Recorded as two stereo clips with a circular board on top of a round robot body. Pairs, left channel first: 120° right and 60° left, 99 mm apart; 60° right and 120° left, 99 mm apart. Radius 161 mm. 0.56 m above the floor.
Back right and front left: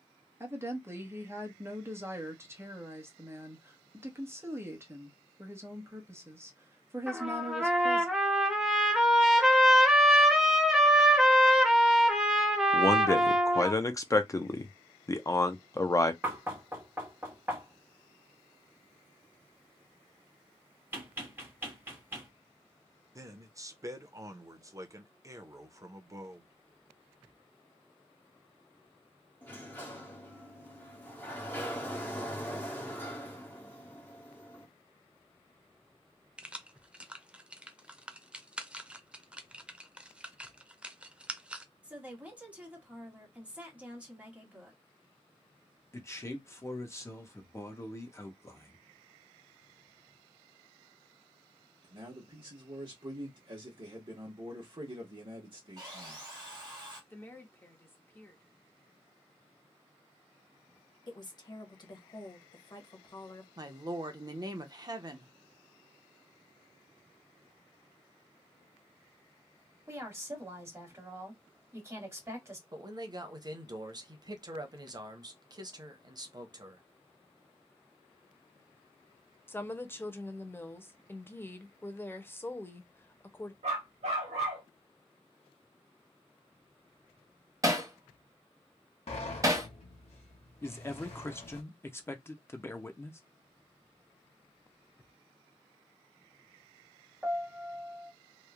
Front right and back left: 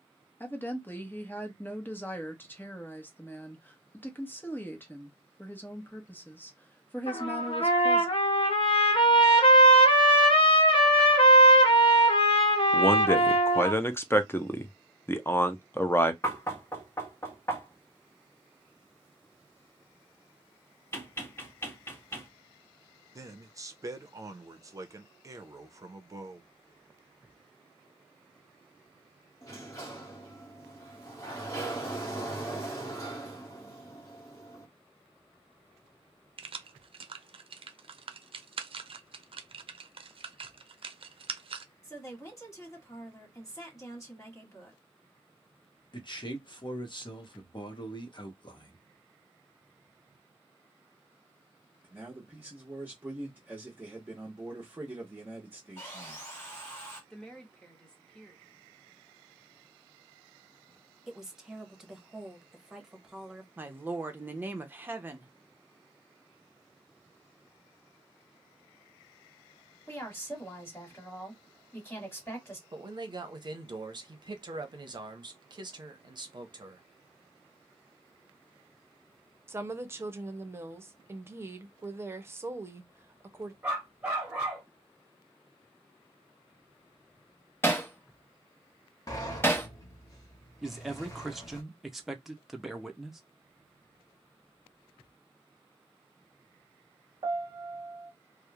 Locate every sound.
0.4 s a woman speaking: 5° left, 1.0 m
7.1 s a trumpet: 25° right, 0.6 m
12.7 s a man speaking: 105° right, 0.6 m
16.2 s knocking: straight ahead, 1.3 m
23.1 s a man speaking: 90° left, 0.7 m
29.4 s a sliding door: 70° right, 1.3 m
36.4 s keys jangling: 140° left, 0.5 m
41.8 s a woman speaking: 15° right, 1.6 m
45.9 s a man speaking: 70° right, 1.0 m
51.8 s a man speaking: 50° left, 1.0 m
55.8 s sawing: 5° left, 1.3 m
57.1 s a woman speaking: 125° right, 1.1 m
61.1 s a woman speaking: 155° right, 1.0 m
63.6 s a woman speaking: 60° left, 0.8 m
69.9 s a woman speaking: 5° left, 1.7 m
72.7 s a man speaking: 95° left, 0.8 m
79.5 s a woman speaking: straight behind, 0.7 m
83.6 s a dog barking: 45° left, 0.5 m
87.6 s hammering: 5° left, 0.8 m
89.1 s a sliding door: 115° right, 0.9 m
90.6 s a man speaking: 155° right, 0.6 m
97.2 s a piano: 135° left, 0.7 m